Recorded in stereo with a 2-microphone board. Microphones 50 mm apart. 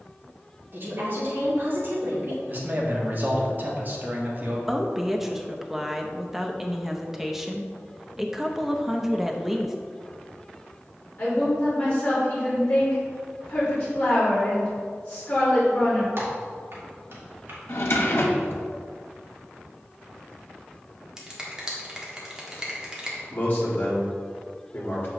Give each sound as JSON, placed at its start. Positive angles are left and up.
{"t": 0.7, "sound": "a woman speaking", "side_deg": -45, "distance_m": 2.0}
{"t": 2.5, "sound": "a man speaking", "side_deg": -40, "distance_m": 1.3}
{"t": 4.7, "sound": "a woman speaking", "side_deg": -5, "distance_m": 0.6}
{"t": 11.2, "sound": "a woman speaking", "side_deg": 30, "distance_m": 2.0}
{"t": 16.2, "sound": "typing on a keyboard", "side_deg": -60, "distance_m": 1.7}
{"t": 17.7, "sound": "a drawer", "side_deg": 55, "distance_m": 1.0}
{"t": 21.2, "sound": "a finger snap", "side_deg": -15, "distance_m": 1.4}
{"t": 23.3, "sound": "a man speaking", "side_deg": 45, "distance_m": 2.0}